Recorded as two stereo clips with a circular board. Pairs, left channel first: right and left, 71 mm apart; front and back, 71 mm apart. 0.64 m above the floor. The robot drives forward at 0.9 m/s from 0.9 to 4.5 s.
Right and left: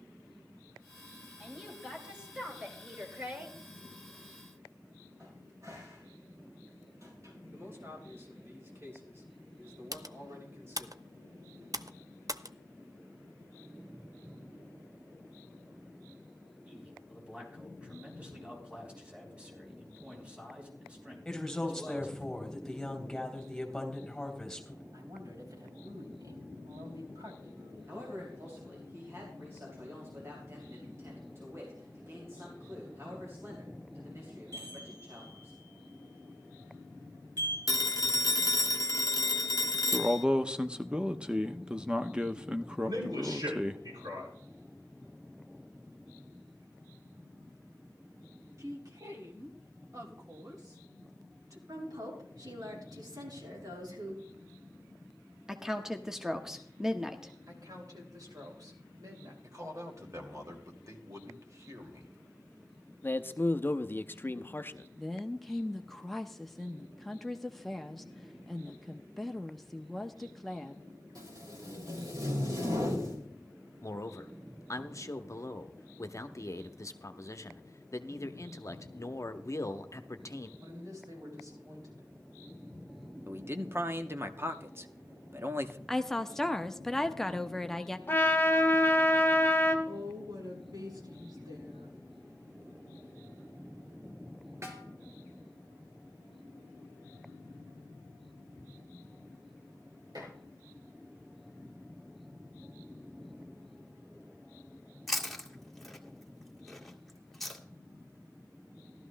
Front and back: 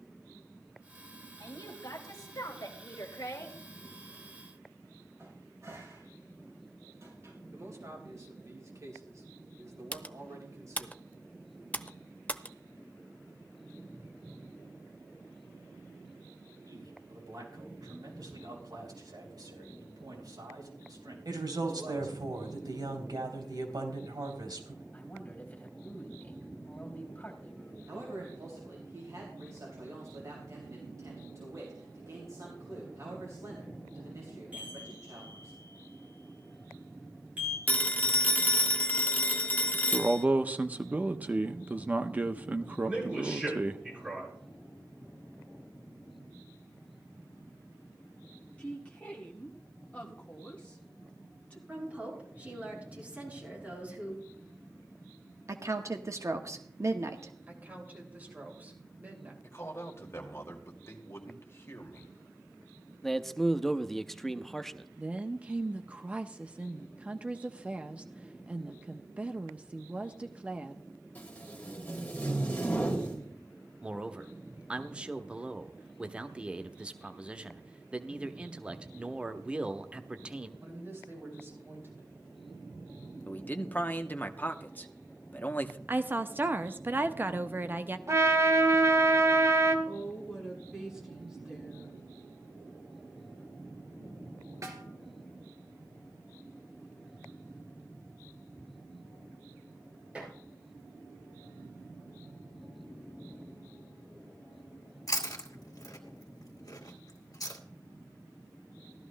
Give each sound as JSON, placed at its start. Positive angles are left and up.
{"t": 1.4, "sound": "a woman speaking", "azimuth_deg": 15, "distance_m": 3.5}
{"t": 5.2, "sound": "a cupboard door", "azimuth_deg": 135, "distance_m": 6.5}
{"t": 7.5, "sound": "a man speaking", "azimuth_deg": 145, "distance_m": 3.5}
{"t": 9.9, "sound": "typing on a keyboard", "azimuth_deg": 65, "distance_m": 0.5}
{"t": 16.6, "sound": "a man speaking", "azimuth_deg": 165, "distance_m": 4.5}
{"t": 21.2, "sound": "a woman speaking", "azimuth_deg": -175, "distance_m": 3.0}
{"t": 24.9, "sound": "a man speaking", "azimuth_deg": 65, "distance_m": 4.0}
{"t": 27.9, "sound": "a man speaking", "azimuth_deg": 140, "distance_m": 3.5}
{"t": 34.5, "sound": "a chime", "azimuth_deg": 110, "distance_m": 7.5}
{"t": 37.7, "sound": "a phone ringing", "azimuth_deg": -65, "distance_m": 0.7}
{"t": 39.9, "sound": "a man speaking", "azimuth_deg": 150, "distance_m": 0.7}
{"t": 42.8, "sound": "a man speaking", "azimuth_deg": 105, "distance_m": 9.0}
{"t": 48.6, "sound": "a woman speaking", "azimuth_deg": 70, "distance_m": 1.9}
{"t": 51.7, "sound": "a woman speaking", "azimuth_deg": 110, "distance_m": 5.5}
{"t": 55.5, "sound": "a woman speaking", "azimuth_deg": 170, "distance_m": 1.0}
{"t": 57.5, "sound": "a woman speaking", "azimuth_deg": 115, "distance_m": 3.0}
{"t": 59.4, "sound": "a man speaking", "azimuth_deg": 50, "distance_m": 2.0}
{"t": 63.0, "sound": "a man speaking", "azimuth_deg": -85, "distance_m": 0.6}
{"t": 65.0, "sound": "a woman speaking", "azimuth_deg": -170, "distance_m": 0.6}
{"t": 71.2, "sound": "tape being pulled", "azimuth_deg": 65, "distance_m": 3.0}
{"t": 73.8, "sound": "a man speaking", "azimuth_deg": -110, "distance_m": 0.8}
{"t": 80.6, "sound": "a man speaking", "azimuth_deg": 125, "distance_m": 9.5}
{"t": 83.3, "sound": "a man speaking", "azimuth_deg": 55, "distance_m": 0.8}
{"t": 85.9, "sound": "a woman speaking", "azimuth_deg": -170, "distance_m": 0.7}
{"t": 88.1, "sound": "a trumpet", "azimuth_deg": -145, "distance_m": 1.5}
{"t": 89.8, "sound": "a woman speaking", "azimuth_deg": 100, "distance_m": 6.0}
{"t": 94.6, "sound": "a snare drum", "azimuth_deg": 140, "distance_m": 2.5}
{"t": 100.2, "sound": "dishes clattering", "azimuth_deg": 105, "distance_m": 7.5}
{"t": 105.1, "sound": "chewing", "azimuth_deg": 0, "distance_m": 1.8}